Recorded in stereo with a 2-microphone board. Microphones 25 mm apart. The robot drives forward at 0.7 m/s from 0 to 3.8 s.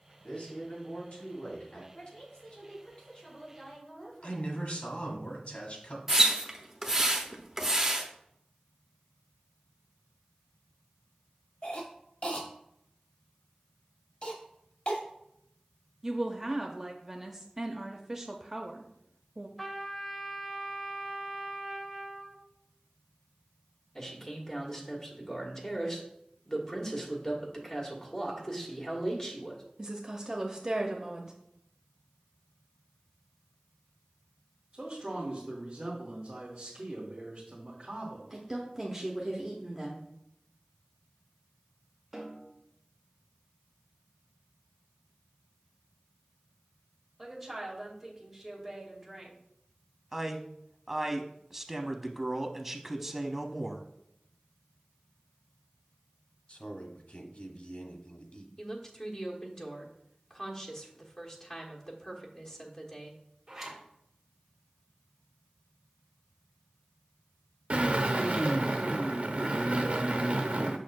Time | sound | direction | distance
0.2 | a man speaking | 70° left (ahead or behind) | 3 m
1.9 | a woman speaking | 50° left (ahead or behind) | 2.5 m
4.2 | a man speaking | 70° left (ahead or behind) | 1.7 m
6.1 | a splash | 20° right (ahead or behind) | 0.9 m
11.6 | a cough | 50° left (ahead or behind) | 1.2 m
16.0 | a woman speaking | 20° right (ahead or behind) | 0.6 m
19.6 | a trumpet | 15° left (ahead or behind) | 0.7 m
23.9 | a man speaking | 25° left (ahead or behind) | 1.7 m
29.8 | a woman speaking | 30° right (ahead or behind) | 0.8 m
34.7 | a man speaking | 40° right (ahead or behind) | 1.7 m
38.3 | a woman speaking | 15° right (ahead or behind) | 0.9 m
42.1 | a snare drum | 5° right (ahead or behind) | 3 m
47.2 | a woman speaking | 5° right (ahead or behind) | 2.5 m
50.1 | a man speaking | 15° right (ahead or behind) | 0.6 m
56.5 | a man speaking | 55° left (ahead or behind) | 1.0 m
58.6 | a woman speaking | 30° left (ahead or behind) | 1.4 m
63.5 | a zipper | 20° right (ahead or behind) | 1.9 m
67.7 | a drill | 60° right (ahead or behind) | 0.7 m